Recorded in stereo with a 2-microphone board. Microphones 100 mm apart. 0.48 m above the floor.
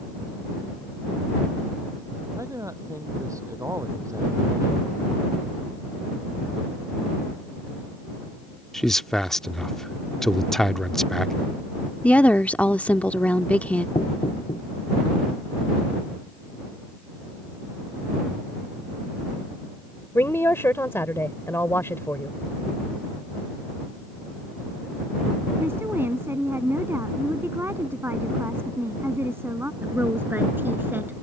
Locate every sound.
2.4 s a man speaking: 30° right (ahead or behind)
8.7 s a man speaking: 5° left (ahead or behind)
12.0 s a woman speaking: 15° left (ahead or behind)
13.9 s knocking: 80° left
20.1 s a woman speaking: 25° left (ahead or behind)
25.6 s a woman speaking: 20° right (ahead or behind)
29.8 s a woman speaking: 20° right (ahead or behind)